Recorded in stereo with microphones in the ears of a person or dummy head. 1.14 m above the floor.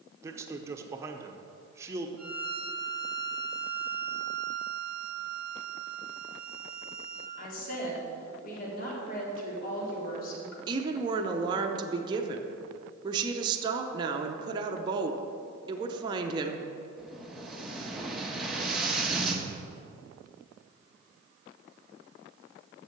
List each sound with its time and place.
0.2 s a man speaking: 15° right (ahead or behind), 0.7 m
2.2 s a violin: 5° left (ahead or behind), 3.5 m
7.4 s a woman speaking: 60° left (ahead or behind), 3.5 m
10.7 s a woman speaking: 25° right (ahead or behind), 0.6 m
17.0 s an explosion: centre (ahead or behind), 1.1 m